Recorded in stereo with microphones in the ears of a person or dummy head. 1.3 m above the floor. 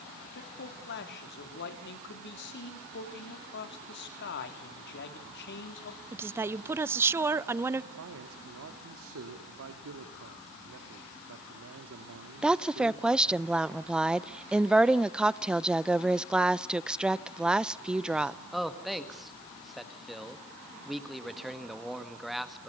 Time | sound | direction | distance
0.3 | a man speaking | 55° left (ahead or behind) | 3.5 m
6.1 | a woman speaking | 15° right (ahead or behind) | 0.6 m
7.9 | a man speaking | 75° right (ahead or behind) | 2.5 m
12.4 | a woman speaking | 5° right (ahead or behind) | 0.6 m
18.5 | a man speaking | centre (ahead or behind) | 1.8 m